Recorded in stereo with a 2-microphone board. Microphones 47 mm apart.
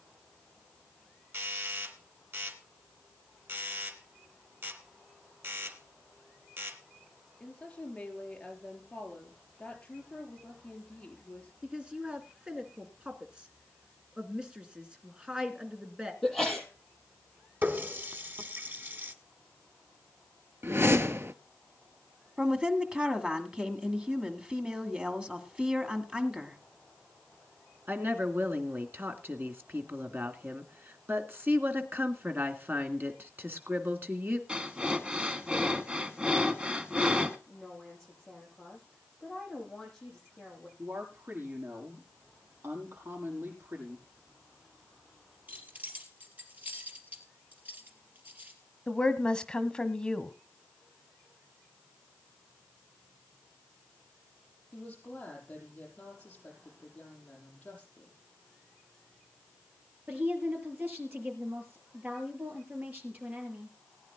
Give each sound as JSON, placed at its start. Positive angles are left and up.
{"t": 1.3, "sound": "a doorbell", "side_deg": -55, "distance_m": 2.5}
{"t": 7.4, "sound": "a woman speaking", "side_deg": 20, "distance_m": 4.5}
{"t": 11.6, "sound": "a woman speaking", "side_deg": -20, "distance_m": 2.5}
{"t": 16.2, "sound": "a sneeze", "side_deg": 5, "distance_m": 6.5}
{"t": 17.6, "sound": "a running tap", "side_deg": -45, "distance_m": 1.2}
{"t": 20.6, "sound": "a whoosh", "side_deg": -55, "distance_m": 0.8}
{"t": 22.4, "sound": "a woman speaking", "side_deg": -20, "distance_m": 1.8}
{"t": 27.9, "sound": "a woman speaking", "side_deg": -45, "distance_m": 1.9}
{"t": 34.5, "sound": "breathing", "side_deg": -20, "distance_m": 1.3}
{"t": 37.5, "sound": "a woman speaking", "side_deg": 10, "distance_m": 9.5}
{"t": 40.8, "sound": "a woman speaking", "side_deg": -50, "distance_m": 6.0}
{"t": 45.5, "sound": "keys jangling", "side_deg": -35, "distance_m": 2.5}
{"t": 48.9, "sound": "a woman speaking", "side_deg": 20, "distance_m": 1.0}
{"t": 54.7, "sound": "a woman speaking", "side_deg": 30, "distance_m": 7.0}
{"t": 60.1, "sound": "a woman speaking", "side_deg": -35, "distance_m": 5.0}